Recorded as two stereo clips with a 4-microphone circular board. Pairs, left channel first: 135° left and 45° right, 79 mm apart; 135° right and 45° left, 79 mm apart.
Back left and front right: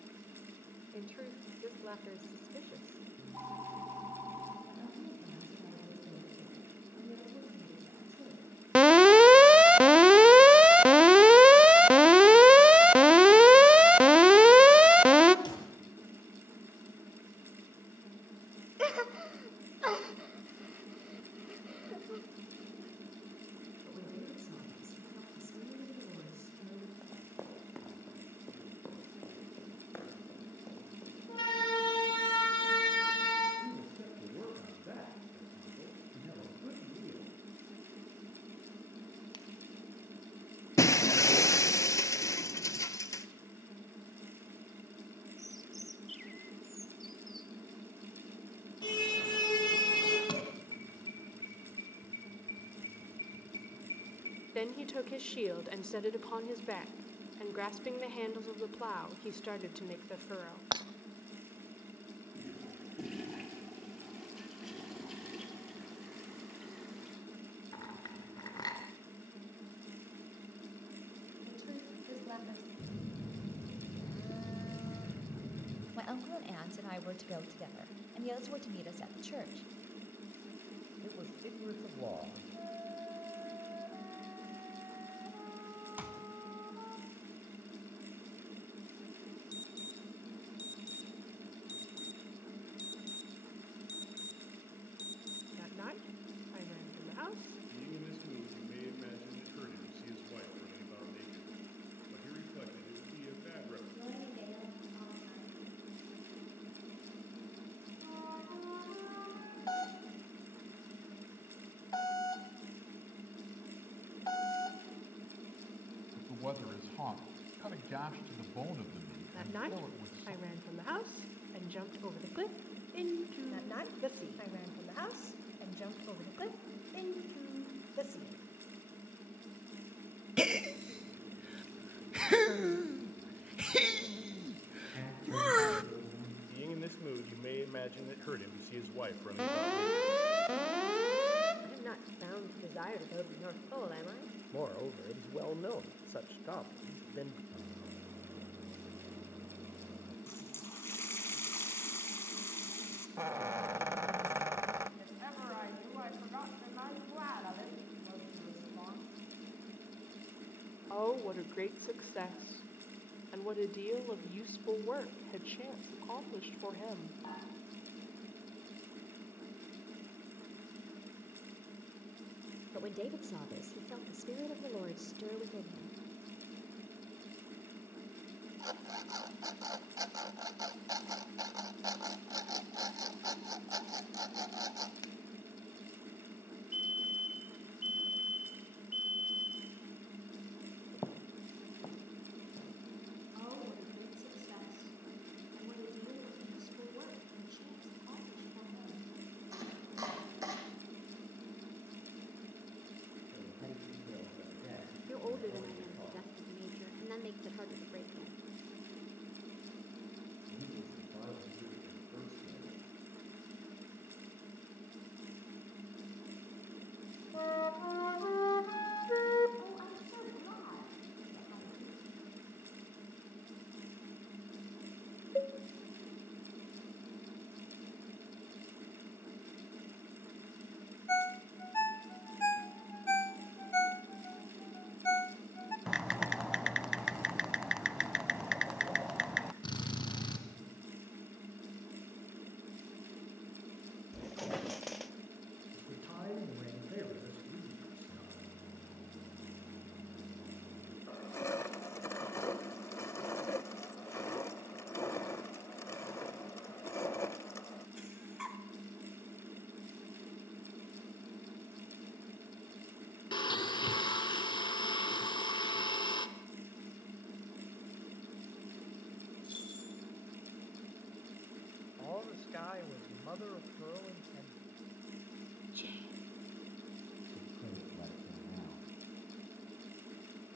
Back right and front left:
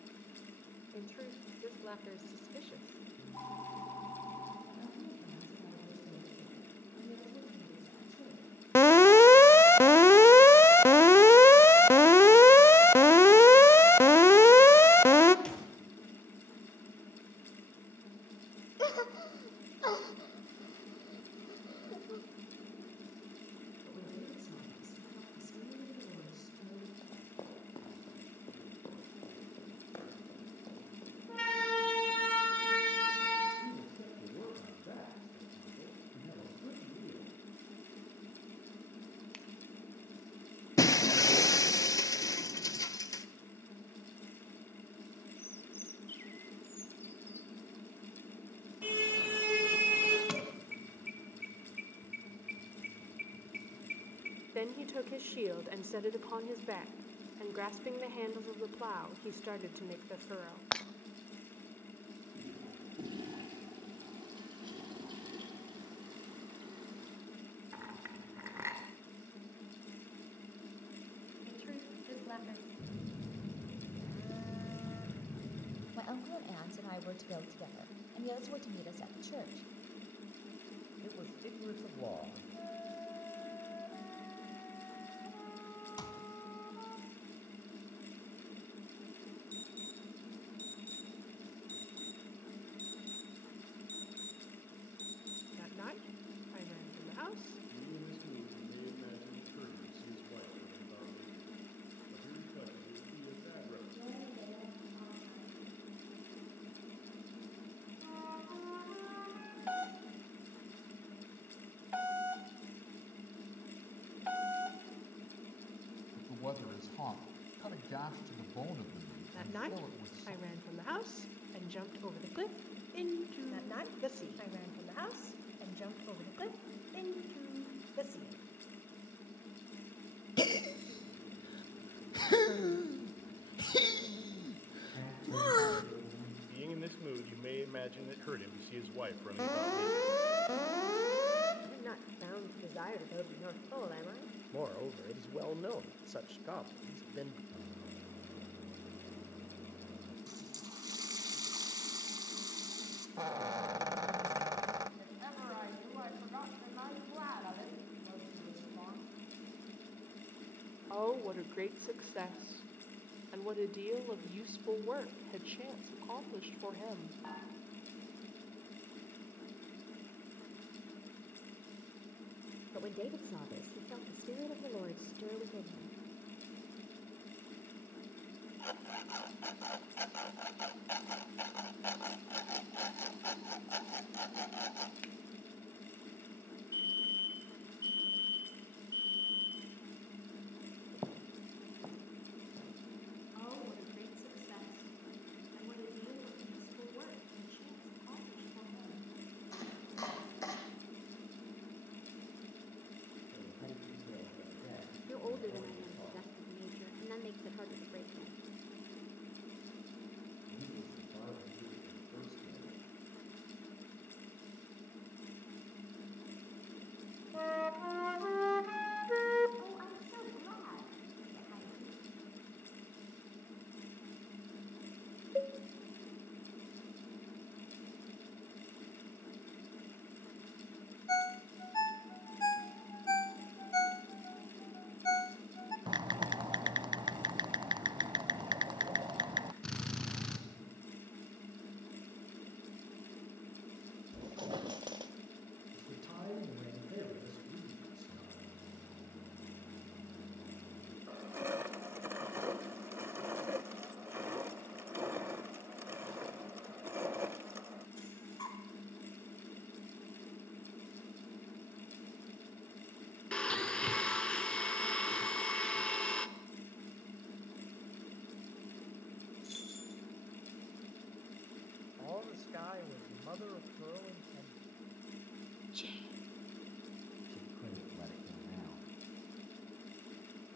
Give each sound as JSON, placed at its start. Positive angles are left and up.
{"t": 0.9, "sound": "a woman speaking", "azimuth_deg": -105, "distance_m": 1.7}
{"t": 3.2, "sound": "a phone ringing", "azimuth_deg": -95, "distance_m": 3.5}
{"t": 4.7, "sound": "a woman speaking", "azimuth_deg": -105, "distance_m": 8.0}
{"t": 8.8, "sound": "an alarm", "azimuth_deg": -110, "distance_m": 0.8}
{"t": 15.4, "sound": "a clap", "azimuth_deg": 150, "distance_m": 7.0}
{"t": 18.8, "sound": "a gasp", "azimuth_deg": -120, "distance_m": 1.1}
{"t": 23.9, "sound": "a woman speaking", "azimuth_deg": -100, "distance_m": 4.5}
{"t": 27.0, "sound": "running footsteps", "azimuth_deg": -125, "distance_m": 6.5}
{"t": 31.3, "sound": "a siren", "azimuth_deg": 150, "distance_m": 6.5}
{"t": 33.6, "sound": "a man speaking", "azimuth_deg": -110, "distance_m": 6.0}
{"t": 39.3, "sound": "a finger snap", "azimuth_deg": 150, "distance_m": 3.5}
{"t": 40.8, "sound": "breaking glass", "azimuth_deg": -175, "distance_m": 1.1}
{"t": 45.4, "sound": "a bird", "azimuth_deg": -140, "distance_m": 1.5}
{"t": 48.8, "sound": "a car horn", "azimuth_deg": 115, "distance_m": 8.5}
{"t": 50.3, "sound": "an alarm", "azimuth_deg": 130, "distance_m": 4.0}
{"t": 54.5, "sound": "a woman speaking", "azimuth_deg": 65, "distance_m": 1.1}
{"t": 60.7, "sound": "breaking glass", "azimuth_deg": -55, "distance_m": 0.6}
{"t": 62.4, "sound": "a toilet flushing", "azimuth_deg": 40, "distance_m": 5.0}
{"t": 67.7, "sound": "a clink", "azimuth_deg": 100, "distance_m": 3.0}
{"t": 71.5, "sound": "a woman speaking", "azimuth_deg": -65, "distance_m": 3.5}
{"t": 72.8, "sound": "a phone buzzing", "azimuth_deg": 175, "distance_m": 2.0}
{"t": 76.0, "sound": "a woman speaking", "azimuth_deg": -140, "distance_m": 1.5}
{"t": 81.0, "sound": "a man speaking", "azimuth_deg": -85, "distance_m": 1.7}
{"t": 82.5, "sound": "a flute", "azimuth_deg": -80, "distance_m": 1.9}
{"t": 86.0, "sound": "a clap", "azimuth_deg": -110, "distance_m": 3.0}
{"t": 89.5, "sound": "an alarm", "azimuth_deg": 160, "distance_m": 2.5}
{"t": 95.6, "sound": "a woman speaking", "azimuth_deg": -80, "distance_m": 1.1}
{"t": 97.7, "sound": "a man speaking", "azimuth_deg": -145, "distance_m": 5.0}
{"t": 103.9, "sound": "a woman speaking", "azimuth_deg": 35, "distance_m": 9.0}
{"t": 108.0, "sound": "a flute", "azimuth_deg": -25, "distance_m": 5.0}
{"t": 109.7, "sound": "a doorbell", "azimuth_deg": 110, "distance_m": 3.0}
{"t": 116.2, "sound": "a man speaking", "azimuth_deg": -115, "distance_m": 1.9}
{"t": 119.3, "sound": "a woman speaking", "azimuth_deg": -75, "distance_m": 1.1}
{"t": 123.5, "sound": "a woman speaking", "azimuth_deg": 180, "distance_m": 2.0}
{"t": 130.4, "sound": "a gasp", "azimuth_deg": -125, "distance_m": 0.8}
{"t": 134.9, "sound": "a man speaking", "azimuth_deg": -120, "distance_m": 7.0}
{"t": 136.5, "sound": "a man speaking", "azimuth_deg": 95, "distance_m": 1.1}
{"t": 139.4, "sound": "an alarm", "azimuth_deg": -120, "distance_m": 2.5}
{"t": 141.6, "sound": "a woman speaking", "azimuth_deg": -160, "distance_m": 1.2}
{"t": 144.5, "sound": "a man speaking", "azimuth_deg": 125, "distance_m": 0.9}
{"t": 147.5, "sound": "a microwave", "azimuth_deg": 0, "distance_m": 1.2}
{"t": 150.3, "sound": "a running tap", "azimuth_deg": 75, "distance_m": 2.0}
{"t": 153.2, "sound": "a squeak", "azimuth_deg": 10, "distance_m": 0.5}
{"t": 155.0, "sound": "a woman speaking", "azimuth_deg": 5, "distance_m": 3.5}
{"t": 160.9, "sound": "a woman speaking", "azimuth_deg": 90, "distance_m": 0.9}
{"t": 167.2, "sound": "dishes clattering", "azimuth_deg": 145, "distance_m": 9.0}
{"t": 172.7, "sound": "a woman speaking", "azimuth_deg": -140, "distance_m": 1.1}
{"t": 178.6, "sound": "an alarm clock", "azimuth_deg": -80, "distance_m": 1.1}
{"t": 185.0, "sound": "a finger snap", "azimuth_deg": 155, "distance_m": 1.2}
{"t": 186.7, "sound": "a fire alarm", "azimuth_deg": -120, "distance_m": 3.5}
{"t": 190.9, "sound": "footsteps", "azimuth_deg": 75, "distance_m": 0.6}
{"t": 193.3, "sound": "a woman speaking", "azimuth_deg": -75, "distance_m": 4.0}
{"t": 199.5, "sound": "chopping", "azimuth_deg": -90, "distance_m": 6.5}
{"t": 203.3, "sound": "a man speaking", "azimuth_deg": -110, "distance_m": 6.5}
{"t": 205.1, "sound": "a woman speaking", "azimuth_deg": -95, "distance_m": 1.1}
{"t": 210.5, "sound": "a man speaking", "azimuth_deg": -95, "distance_m": 6.5}
{"t": 217.3, "sound": "a flute", "azimuth_deg": 130, "distance_m": 1.1}
{"t": 219.6, "sound": "a woman speaking", "azimuth_deg": 150, "distance_m": 3.5}
{"t": 225.3, "sound": "a cowbell", "azimuth_deg": 100, "distance_m": 1.3}
{"t": 231.1, "sound": "a ringtone", "azimuth_deg": -165, "distance_m": 0.7}
{"t": 235.9, "sound": "typing on a keyboard", "azimuth_deg": 35, "distance_m": 0.6}
{"t": 239.6, "sound": "a drill", "azimuth_deg": 145, "distance_m": 3.0}
{"t": 244.1, "sound": "a squeak", "azimuth_deg": 45, "distance_m": 1.1}
{"t": 245.7, "sound": "a man speaking", "azimuth_deg": 20, "distance_m": 6.0}
{"t": 248.1, "sound": "a microwave", "azimuth_deg": 125, "distance_m": 1.6}
{"t": 251.1, "sound": "crushing", "azimuth_deg": 90, "distance_m": 1.0}
{"t": 258.0, "sound": "breathing", "azimuth_deg": -125, "distance_m": 2.5}
{"t": 263.3, "sound": "a blender", "azimuth_deg": 150, "distance_m": 1.4}
{"t": 269.4, "sound": "keys jangling", "azimuth_deg": 135, "distance_m": 5.0}
{"t": 272.0, "sound": "a man speaking", "azimuth_deg": 65, "distance_m": 1.3}
{"t": 275.7, "sound": "whispering", "azimuth_deg": -25, "distance_m": 1.5}
{"t": 277.3, "sound": "a man speaking", "azimuth_deg": 135, "distance_m": 2.5}